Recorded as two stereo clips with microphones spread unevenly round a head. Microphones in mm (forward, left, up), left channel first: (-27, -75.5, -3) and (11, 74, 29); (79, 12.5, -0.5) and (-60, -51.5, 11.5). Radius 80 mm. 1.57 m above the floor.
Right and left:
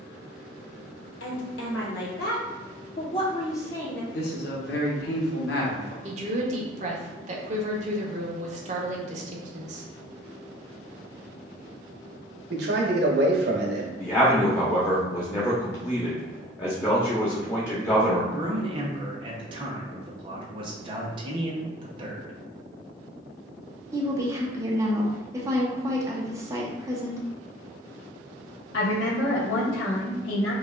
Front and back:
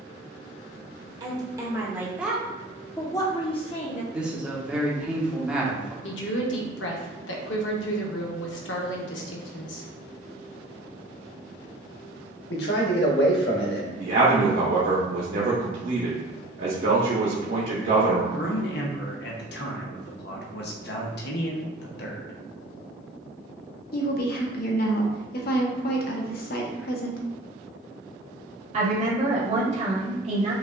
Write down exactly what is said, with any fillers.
And am I like that? But what were you saying that This is a very painful matter. He drew a deep breath that quivered through the room with startling distinctness. We tried to get away from it. The avenue, however, was never completed, as Belgium was appointed governor. The Roman emperor at the time of the plot was Valentinian the Third. You will be happier now if I am quite out of his sight at present. I remember at one time a not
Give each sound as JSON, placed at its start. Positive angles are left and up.
{"t": 1.2, "sound": "a woman speaking", "azimuth_deg": -90, "distance_m": 1.4}
{"t": 4.1, "sound": "a man speaking", "azimuth_deg": -70, "distance_m": 1.0}
{"t": 6.0, "sound": "a woman speaking", "azimuth_deg": 25, "distance_m": 0.8}
{"t": 12.5, "sound": "a man speaking", "azimuth_deg": 50, "distance_m": 0.9}
{"t": 14.0, "sound": "a man speaking", "azimuth_deg": 180, "distance_m": 0.7}
{"t": 18.3, "sound": "a man speaking", "azimuth_deg": 25, "distance_m": 0.8}
{"t": 23.9, "sound": "a woman speaking", "azimuth_deg": 15, "distance_m": 0.7}
{"t": 28.7, "sound": "a woman speaking", "azimuth_deg": -110, "distance_m": 1.1}